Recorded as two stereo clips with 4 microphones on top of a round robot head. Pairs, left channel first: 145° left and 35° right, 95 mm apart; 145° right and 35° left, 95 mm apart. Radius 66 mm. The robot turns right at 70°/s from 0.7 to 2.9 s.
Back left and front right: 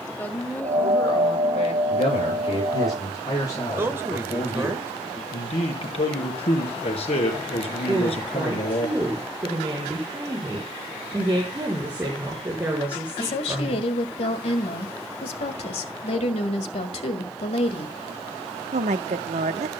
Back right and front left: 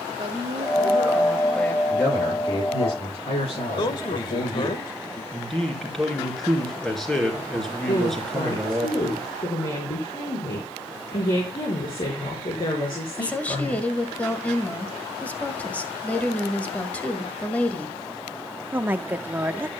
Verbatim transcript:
The governor gave his entire salary. Those were good, right? Indeed, to tell you the truth, I said, as we was a part of the law. The man behind me, and gave him the signal that there was a seat. Associated with Bel-Ima was Beltis, later known as Beltu, the lady. Oh my good lord,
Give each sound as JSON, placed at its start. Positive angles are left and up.
{"t": 0.2, "sound": "a woman speaking", "azimuth_deg": 75, "distance_m": 3.0}
{"t": 1.9, "sound": "a man speaking", "azimuth_deg": 135, "distance_m": 9.5}
{"t": 3.8, "sound": "a man speaking", "azimuth_deg": -100, "distance_m": 1.5}
{"t": 5.3, "sound": "a man speaking", "azimuth_deg": 130, "distance_m": 5.0}
{"t": 7.9, "sound": "a woman speaking", "azimuth_deg": -105, "distance_m": 5.0}
{"t": 13.2, "sound": "a woman speaking", "azimuth_deg": 140, "distance_m": 2.0}
{"t": 18.7, "sound": "a woman speaking", "azimuth_deg": -35, "distance_m": 1.0}